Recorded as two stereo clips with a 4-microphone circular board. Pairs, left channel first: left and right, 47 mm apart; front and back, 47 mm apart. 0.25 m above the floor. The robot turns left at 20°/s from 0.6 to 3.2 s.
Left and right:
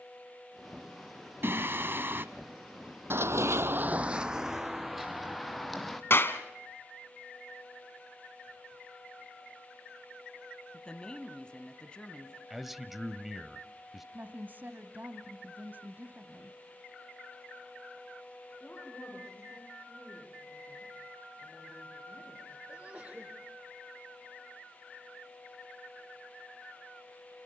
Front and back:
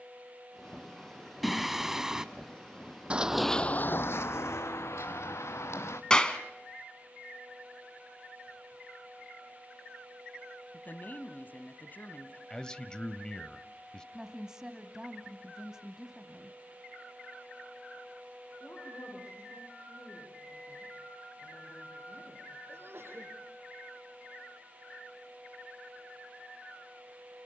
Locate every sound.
1.4 s singing: 90° right, 1.1 m; by 2.2 s 110° right, 1.1 m
3.1 s running footsteps: 120° right, 0.7 m; by 6.0 s 5° left, 2.5 m
6.1 s a clap: 70° left, 1.7 m
10.7 s a woman speaking: 30° left, 1.7 m
12.5 s a man speaking: 15° right, 1.1 m
14.1 s a woman speaking: 110° right, 1.4 m
18.6 s a woman speaking: 20° left, 9 m
22.7 s a sneeze: 145° right, 8.5 m